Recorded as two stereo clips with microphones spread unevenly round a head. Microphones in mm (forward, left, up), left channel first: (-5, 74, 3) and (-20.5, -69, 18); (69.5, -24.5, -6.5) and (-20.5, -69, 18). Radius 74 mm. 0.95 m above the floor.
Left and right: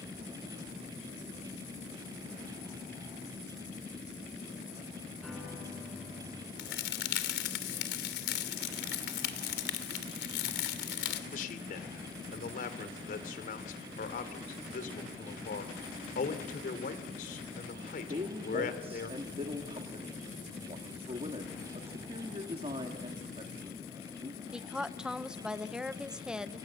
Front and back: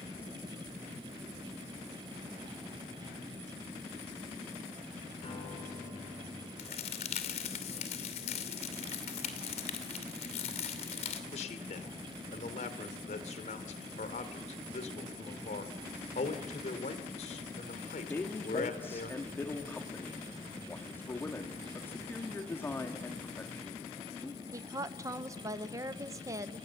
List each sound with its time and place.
5.2 s a piano: 5° right, 6 m
6.6 s a crack: 65° left, 2.5 m
11.3 s a man speaking: 45° left, 2.5 m
18.1 s a woman speaking: 40° right, 1.8 m
24.5 s a woman speaking: 175° left, 0.8 m